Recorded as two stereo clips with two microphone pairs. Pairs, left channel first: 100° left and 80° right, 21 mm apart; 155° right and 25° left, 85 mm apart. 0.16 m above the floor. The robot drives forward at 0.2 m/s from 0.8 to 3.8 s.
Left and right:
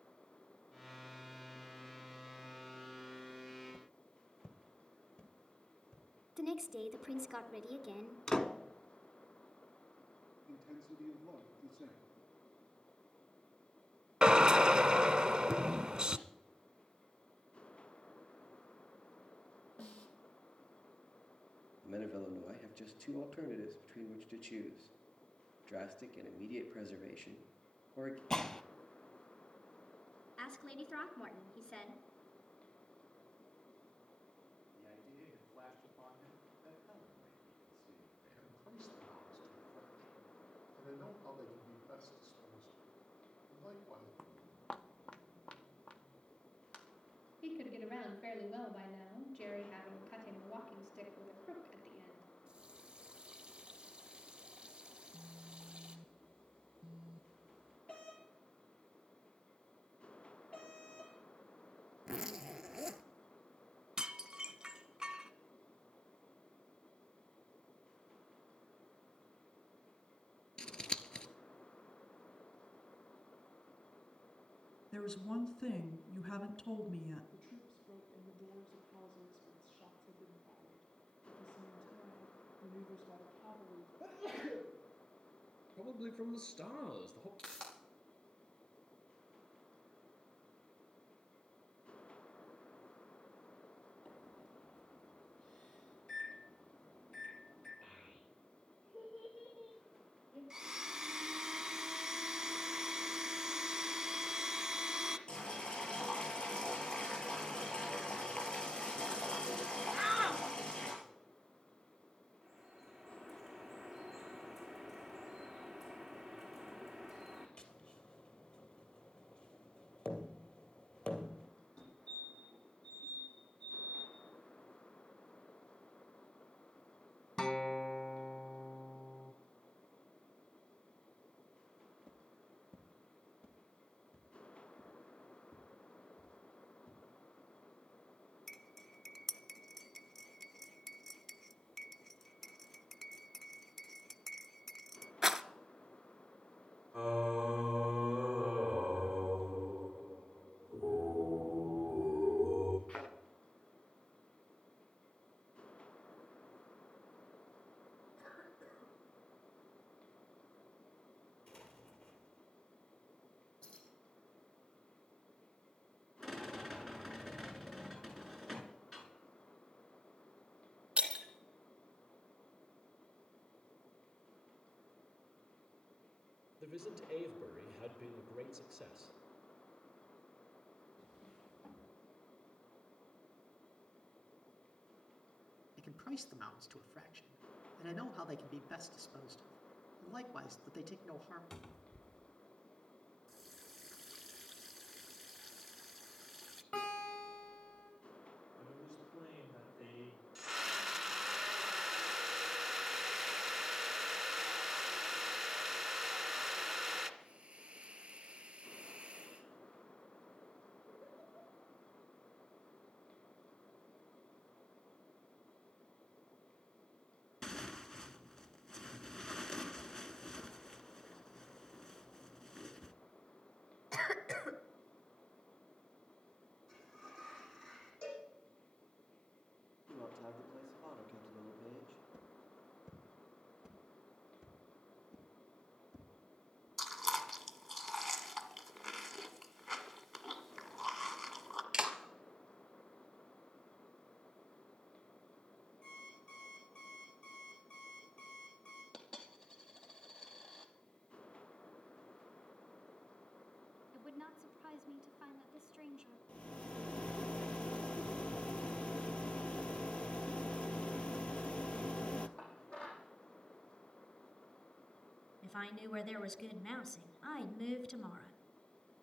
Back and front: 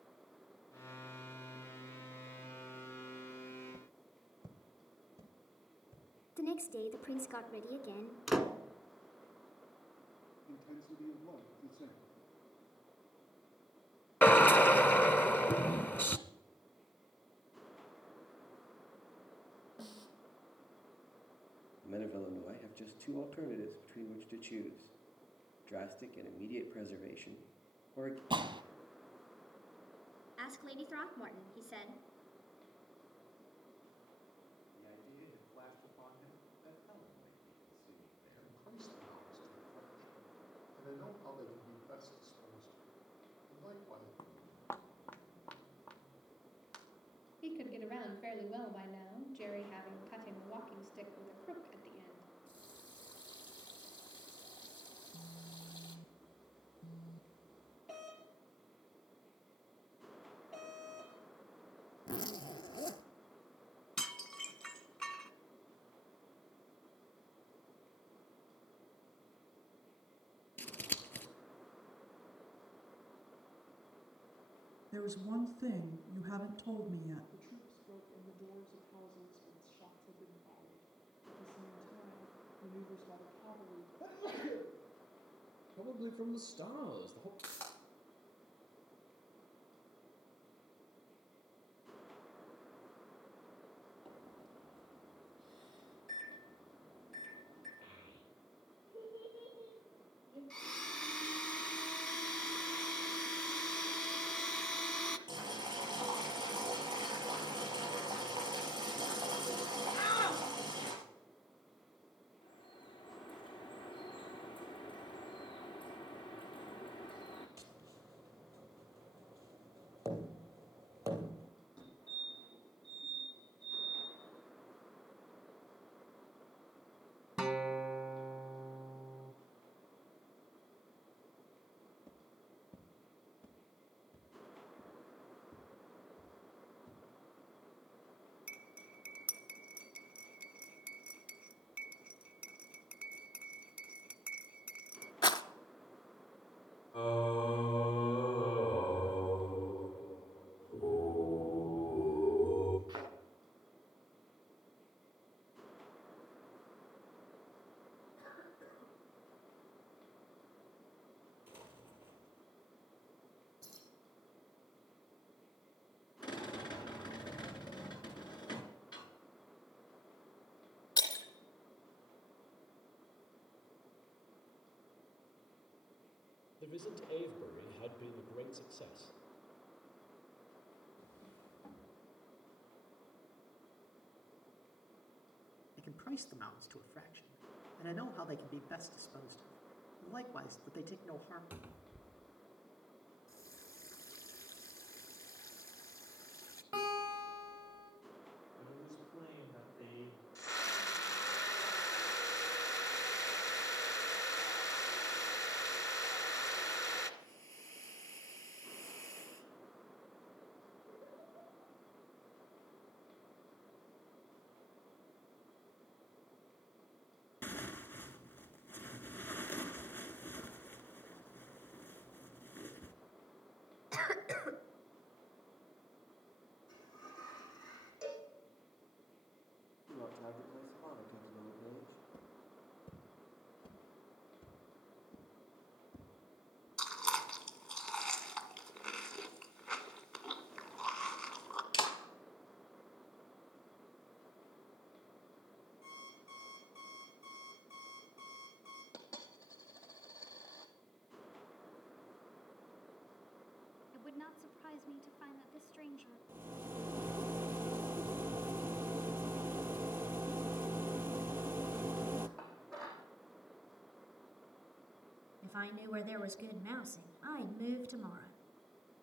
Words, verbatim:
The next day, the prince got ready again. Intensity of light the same. Men of Illinois have just two alternatives between which to choose: drastic and immediate preservation, or... Ask Lady Throckmorton, he said. The idea had flashed upon him that Helen might be at sea, and placed the house to the French, and that no other would be best disposed to. And likewise, he could get around fairly well by now, Jerry having cut him a walking stick with a crook at the end. There is one thing you haven't told me yet. The troops broke in the doors of houses whence shots had been fired. At the same time, maneuvers by the cavalry. Probably from the stars. The whole... The visit to Avebury had been a great success. I can price the mounts to a fraction, and I know how they can be best disposed of. And likewise, that they take no harm. Who's to blame that they... Have the place of honor, Captain Littlepage. It would not surprise me to find that this stranger... If I knew where there was good mousing, I'd move tomorrow.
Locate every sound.
3.7 s footsteps: 60° left, 1.7 m; by 6.0 s 80° left, 4 m
6.4 s a woman speaking: 165° right, 1.1 m
8.3 s a door slam: 110° left, 1.4 m
10.5 s a man speaking: 165° left, 9.5 m
14.2 s a drill: 100° right, 0.8 m
19.8 s a snare drum: 115° left, 1.7 m
21.8 s a man speaking: 135° left, 2.5 m
28.3 s a gunshot: 40° left, 0.9 m
30.4 s a woman speaking: 110° left, 2.5 m
34.8 s a man speaking: 160° left, 7.5 m
38.3 s a man speaking: 120° left, 7 m
44.2 s footsteps: straight behind, 0.5 m; by 47.3 s 125° left, 4 m
47.4 s a woman speaking: 115° left, 3.5 m
52.5 s a running tap: 135° right, 3 m
55.0 s a phone buzzing: 130° right, 0.7 m
57.9 s a doorbell: 110° left, 4.5 m
62.1 s a zipper: 150° right, 0.8 m
64.0 s dishes clattering: 85° right, 1.0 m
70.6 s scissors: 140° left, 0.9 m
74.9 s a woman speaking: 55° left, 1.6 m
77.3 s a woman speaking: 130° left, 2.5 m
84.0 s a sneeze: 175° left, 4.5 m
85.8 s a man speaking: 55° left, 3 m
87.4 s a pop: 140° left, 8 m
94.0 s a microwave: 115° left, 4 m
97.8 s a child speaking: 85° left, 8 m
100.5 s a blender: 105° right, 1.5 m
105.3 s boiling: 60° left, 7.5 m
109.9 s a shout: 160° right, 1.8 m
112.4 s dripping: 165° right, 3.5 m
117.6 s tapping: 75° left, 3 m
121.8 s a fire alarm: 125° left, 9.5 m
127.4 s a guitar: 100° left, 0.9 m
132.1 s footsteps: 130° left, 1.8 m; by 137.0 s 135° left, 4.5 m
138.5 s cutlery clinking: 55° left, 0.6 m
145.2 s a rattle: 155° right, 0.6 m
146.9 s singing: 155° right, 3 m
152.9 s a thud: 65° left, 8.5 m
158.2 s a cough: 130° left, 9 m
161.5 s an explosion: 85° left, 3.5 m
163.6 s keys jangling: 70° left, 5.5 m
166.2 s a rattle: 175° left, 6 m
171.0 s breaking glass: 120° right, 3 m
176.6 s a man speaking: 155° right, 3.5 m
181.0 s a drawer: 145° left, 4.5 m
185.8 s a man speaking: 160° left, 1.6 m
191.5 s a cupboard door: 70° left, 0.9 m
193.3 s a running tap: 175° left, 1.4 m
196.7 s a guitar: 75° left, 6 m
198.6 s a man speaking: 120° left, 8.5 m
200.3 s a scream: 165° right, 2 m
207.2 s a hiss: 110° right, 1.8 m
210.9 s a giggle: 80° left, 7.5 m
217.4 s tearing paper: 150° left, 1.0 m
223.9 s a cough: 90° left, 1.3 m
226.7 s a sliding door: 165° left, 8.5 m
228.0 s a cowbell: 105° left, 8 m
229.9 s a man speaking: 160° left, 4 m
232.1 s footsteps: 135° right, 2.5 m; by 236.7 s 175° right, 4 m
236.8 s chewing: 140° left, 1.5 m
241.7 s a clap: 150° right, 2.5 m
245.8 s an alarm clock: 80° left, 7.5 m
248.9 s a dropped coin: 160° left, 2 m
253.9 s a woman speaking: 95° right, 1.1 m
256.3 s a rattle: 85° left, 0.9 m
262.4 s dishes clattering: 120° left, 5 m
265.4 s a woman speaking: 60° left, 1.4 m